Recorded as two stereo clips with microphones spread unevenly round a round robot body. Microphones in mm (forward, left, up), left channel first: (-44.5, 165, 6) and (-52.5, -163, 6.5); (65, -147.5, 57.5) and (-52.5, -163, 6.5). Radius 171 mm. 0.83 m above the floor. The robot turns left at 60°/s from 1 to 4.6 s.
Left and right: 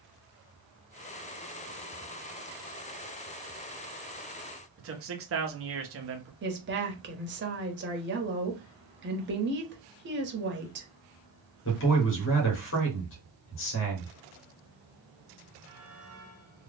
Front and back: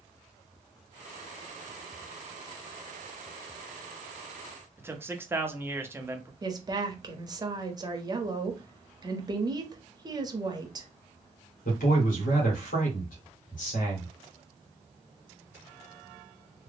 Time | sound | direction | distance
4.8 | a man speaking | 130° right | 1.1 m
6.4 | a woman speaking | 145° right | 1.3 m
11.7 | a man speaking | 40° left | 1.6 m